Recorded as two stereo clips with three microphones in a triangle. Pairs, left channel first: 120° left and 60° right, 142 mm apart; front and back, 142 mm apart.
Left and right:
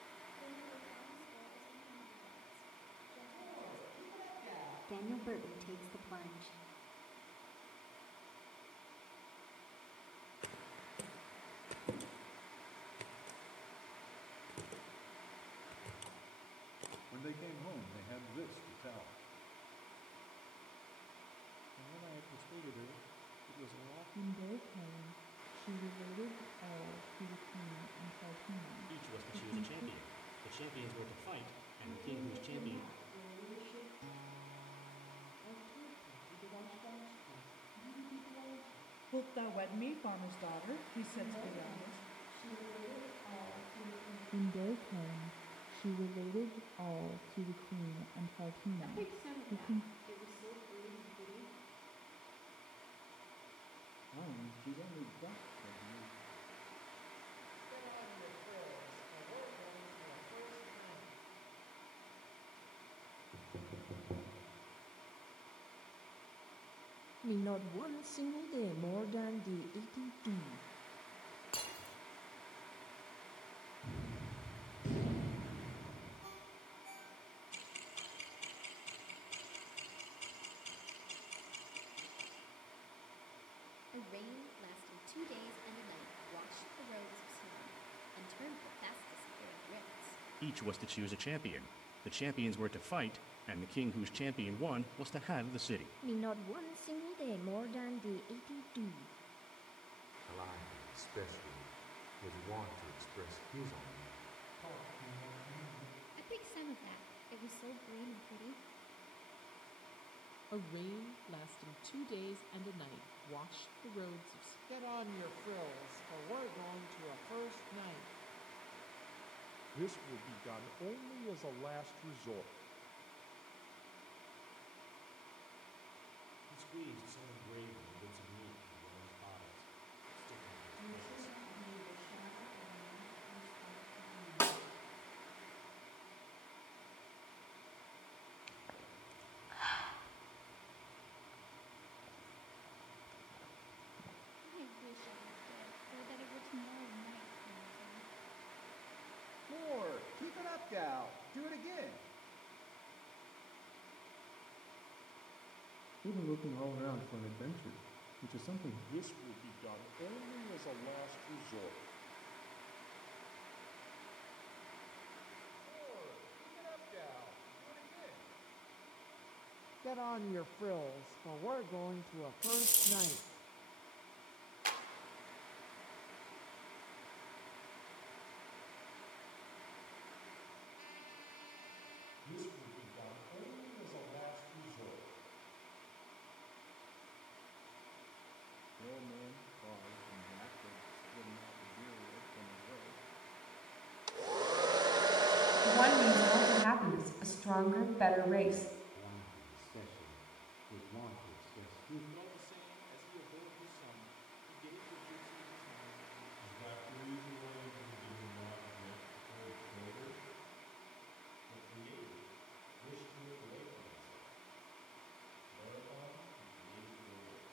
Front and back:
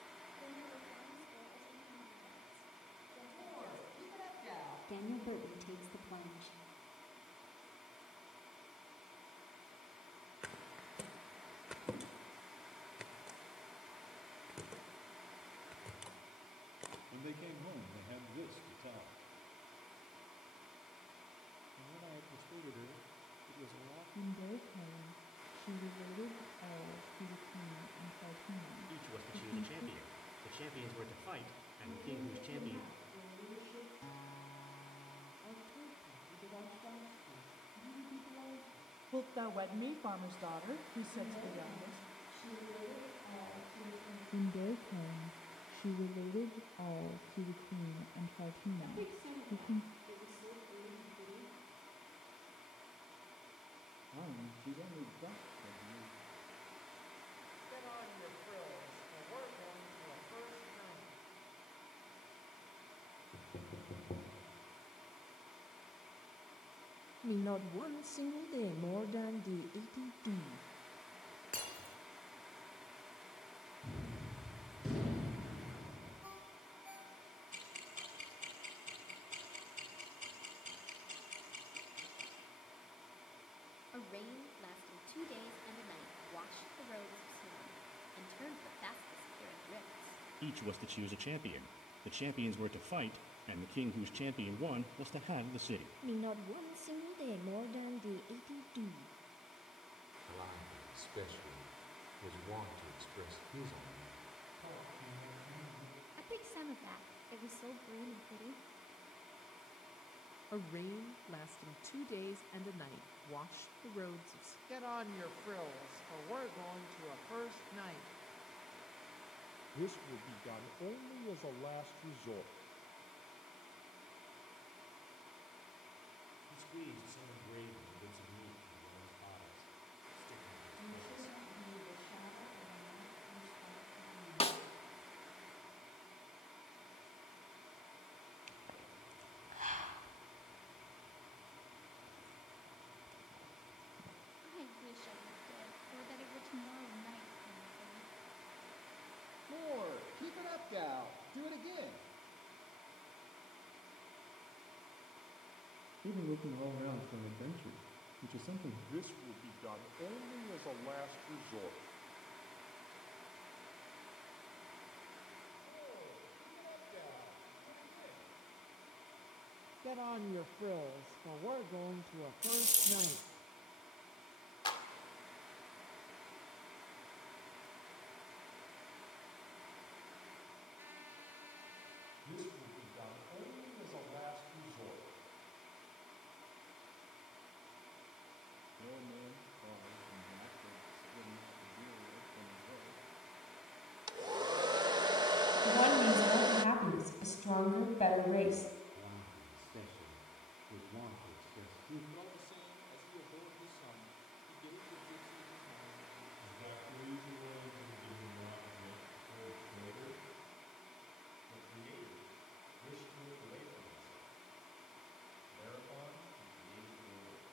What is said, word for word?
Daniel Burton takes the plunge. When they came home, they had this to tell. And when I persuaded her, it was a lot. When they came, she related all to the king and told him. Each was to choose a champion. The champions were to fight, and the king who was champion. Wilt thou wed me, farmer's daughter? He said to the youngest. When day came, she related all to the king and told him. The king. Oh, she only just said me. Get on your frills, and we're going to a first time. Not one single day more than the eighteenth. A rain lasting two days and a night washed the roads of snow and turned the fastest carried drifts. Each was to choose a champion. The champions were to fight, and the king whose champion won was to have the city. Me not one single day more than the eighty-two. The lion, especially, was wont to express his own. I picked some of that. It was so green and pretty. A rain lasting two days and a night washed the roads of... Get on your frills, for we're going to a first night. This will be done only as a last resort. He squeezed some engraving bits of meat from the old pies, sticking to his I wish I was dead, or that it were tomorrow night. More! Keep it up, gal! Do it again! We were looking all around for an adventure, which is something. This will be done only as a last resort. More! Keep it up, gal! Do it again! Get on your frills, for we're going to a first night. This will be done only as a last resort. The old man paused and back was splitting out the deer wood from his rope. One means health and happiness, a stronger, better race. One especially was one to express his love the same as he adored his son. He gave the gifts of his time. Is that the reason why you can give him that gift for his creator? The creator wished to make away from himself. Thereupon, he created the world.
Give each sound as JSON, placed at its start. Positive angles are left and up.
{"t": 0.4, "sound": "a woman speaking", "azimuth_deg": 75, "distance_m": 5.0}
{"t": 3.3, "sound": "a woman speaking", "azimuth_deg": -95, "distance_m": 8.0}
{"t": 4.9, "sound": "a woman speaking", "azimuth_deg": 40, "distance_m": 2.0}
{"t": 10.4, "sound": "a thud", "azimuth_deg": -95, "distance_m": 1.9}
{"t": 17.1, "sound": "a man speaking", "azimuth_deg": -170, "distance_m": 2.0}
{"t": 21.8, "sound": "a man speaking", "azimuth_deg": -120, "distance_m": 1.5}
{"t": 24.1, "sound": "a woman speaking", "azimuth_deg": -30, "distance_m": 1.5}
{"t": 28.9, "sound": "a man speaking", "azimuth_deg": -100, "distance_m": 2.5}
{"t": 31.8, "sound": "a woman speaking", "azimuth_deg": -115, "distance_m": 10.0}
{"t": 34.0, "sound": "a guitar", "azimuth_deg": -65, "distance_m": 1.3}
{"t": 35.4, "sound": "a woman speaking", "azimuth_deg": 75, "distance_m": 3.0}
{"t": 39.1, "sound": "a woman speaking", "azimuth_deg": 125, "distance_m": 1.8}
{"t": 41.1, "sound": "a woman speaking", "azimuth_deg": 40, "distance_m": 7.5}
{"t": 44.3, "sound": "a woman speaking", "azimuth_deg": -5, "distance_m": 0.9}
{"t": 48.8, "sound": "a woman speaking", "azimuth_deg": -145, "distance_m": 3.0}
{"t": 54.1, "sound": "a man speaking", "azimuth_deg": 140, "distance_m": 1.6}
{"t": 57.7, "sound": "a woman speaking", "azimuth_deg": -70, "distance_m": 4.0}
{"t": 63.3, "sound": "knocking", "azimuth_deg": -30, "distance_m": 3.0}
{"t": 67.2, "sound": "a woman speaking", "azimuth_deg": 60, "distance_m": 1.2}
{"t": 71.5, "sound": "breaking glass", "azimuth_deg": 170, "distance_m": 4.5}
{"t": 73.8, "sound": "a gunshot", "azimuth_deg": 90, "distance_m": 9.5}
{"t": 76.2, "sound": "a ringtone", "azimuth_deg": -100, "distance_m": 3.0}
{"t": 77.5, "sound": "ticking", "azimuth_deg": 155, "distance_m": 10.0}
{"t": 83.9, "sound": "a woman speaking", "azimuth_deg": -80, "distance_m": 2.0}
{"t": 90.4, "sound": "a man speaking", "azimuth_deg": -150, "distance_m": 0.9}
{"t": 96.0, "sound": "a woman speaking", "azimuth_deg": -160, "distance_m": 1.2}
{"t": 100.3, "sound": "a man speaking", "azimuth_deg": -130, "distance_m": 2.5}
{"t": 104.6, "sound": "a man speaking", "azimuth_deg": -175, "distance_m": 7.0}
{"t": 106.2, "sound": "a woman speaking", "azimuth_deg": 105, "distance_m": 1.6}
{"t": 110.5, "sound": "a woman speaking", "azimuth_deg": 70, "distance_m": 0.7}
{"t": 114.7, "sound": "a woman speaking", "azimuth_deg": -95, "distance_m": 1.4}
{"t": 119.8, "sound": "a man speaking", "azimuth_deg": 30, "distance_m": 0.7}
{"t": 126.5, "sound": "a man speaking", "azimuth_deg": -20, "distance_m": 3.0}
{"t": 130.8, "sound": "a woman speaking", "azimuth_deg": -55, "distance_m": 7.5}
{"t": 134.4, "sound": "a snare drum", "azimuth_deg": 45, "distance_m": 1.4}
{"t": 138.5, "sound": "a pop", "azimuth_deg": -160, "distance_m": 2.5}
{"t": 144.4, "sound": "a woman speaking", "azimuth_deg": -90, "distance_m": 1.8}
{"t": 149.5, "sound": "a woman speaking", "azimuth_deg": -130, "distance_m": 2.0}
{"t": 156.0, "sound": "a man speaking", "azimuth_deg": 180, "distance_m": 1.7}
{"t": 158.9, "sound": "a man speaking", "azimuth_deg": 100, "distance_m": 1.5}
{"t": 165.6, "sound": "a woman speaking", "azimuth_deg": 20, "distance_m": 4.5}
{"t": 169.8, "sound": "a woman speaking", "azimuth_deg": -175, "distance_m": 0.6}
{"t": 172.4, "sound": "a rattle", "azimuth_deg": 150, "distance_m": 2.0}
{"t": 174.7, "sound": "a clap", "azimuth_deg": -55, "distance_m": 2.0}
{"t": 180.8, "sound": "a trumpet", "azimuth_deg": 105, "distance_m": 3.0}
{"t": 182.2, "sound": "a man speaking", "azimuth_deg": 120, "distance_m": 6.0}
{"t": 188.8, "sound": "a man speaking", "azimuth_deg": -165, "distance_m": 1.7}
{"t": 194.1, "sound": "a hair dryer", "azimuth_deg": -125, "distance_m": 0.5}
{"t": 195.7, "sound": "a woman speaking", "azimuth_deg": 35, "distance_m": 5.5}
{"t": 198.9, "sound": "a man speaking", "azimuth_deg": 155, "distance_m": 3.0}
{"t": 202.1, "sound": "a man speaking", "azimuth_deg": -50, "distance_m": 2.5}
{"t": 206.4, "sound": "a man speaking", "azimuth_deg": 175, "distance_m": 7.5}
{"t": 211.5, "sound": "a man speaking", "azimuth_deg": -90, "distance_m": 6.5}